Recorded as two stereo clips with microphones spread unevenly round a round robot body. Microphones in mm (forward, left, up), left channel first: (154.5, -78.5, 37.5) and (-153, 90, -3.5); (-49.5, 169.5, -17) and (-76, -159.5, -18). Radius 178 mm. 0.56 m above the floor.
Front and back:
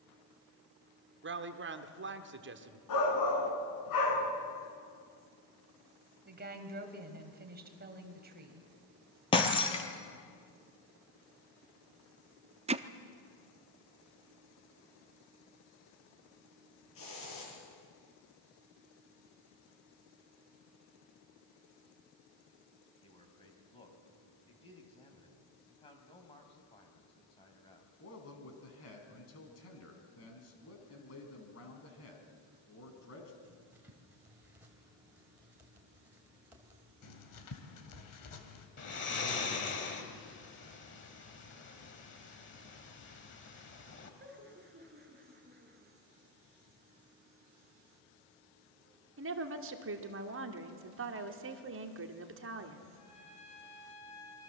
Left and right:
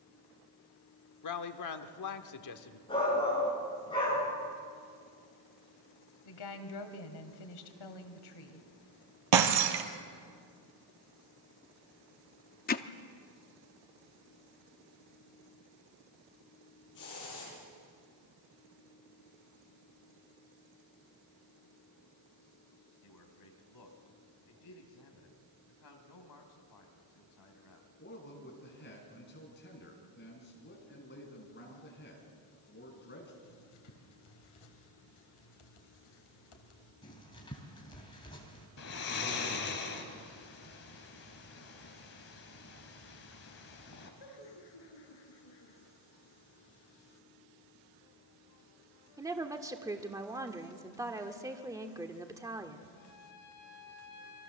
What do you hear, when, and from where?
1.2 s a woman speaking: 105° left, 1.3 m
2.9 s a shout: 10° left, 6 m
6.2 s a woman speaking: 90° left, 2.5 m
9.3 s breaking glass: 105° right, 2.5 m
12.7 s hammering: 115° left, 0.7 m
16.9 s a hiss: 25° left, 8 m
23.0 s a man speaking: 45° left, 4 m
28.0 s a man speaking: 20° left, 4.5 m
33.4 s writing: 70° left, 3 m
37.0 s writing: 10° left, 3 m
38.8 s snoring: 30° left, 2.5 m
44.2 s laughter: 85° left, 9 m
49.2 s a woman speaking: 170° right, 1.5 m
53.0 s a trumpet: 45° left, 4.5 m